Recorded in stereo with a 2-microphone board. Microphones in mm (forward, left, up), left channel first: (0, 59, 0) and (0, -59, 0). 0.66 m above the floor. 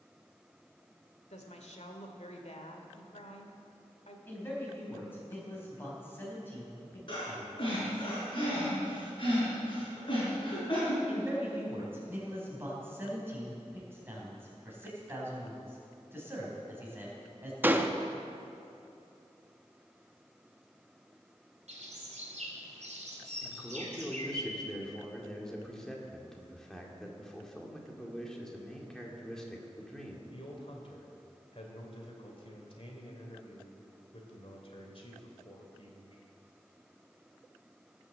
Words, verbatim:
Does my show look very bad? I cried. I In very few words, it was about seventeen pixels. In very few words, Nicholas bought seventeen Pix downloads for six thousand rubles to serve, as he said, as In colloquial usage, therefore, there is a presentment of the fact that the fulfillment of a wish is the main characteristic of a dream. The old hunter had no difficulty in obtaining an interview with the military chief of Fort Meade.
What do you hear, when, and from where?
1.3 s a woman speaking: 70° left (ahead or behind), 1.8 m
4.3 s a man speaking: 20° left (ahead or behind), 4 m
7.1 s breathing: 45° left (ahead or behind), 5.5 m
11.1 s a man speaking: 20° right (ahead or behind), 4 m
17.6 s a door slam: 15° right (ahead or behind), 0.7 m
21.7 s a bird: 75° right (ahead or behind), 2.5 m
23.4 s a man speaking: 5° left (ahead or behind), 2.0 m
30.3 s a man speaking: 50° left (ahead or behind), 2.5 m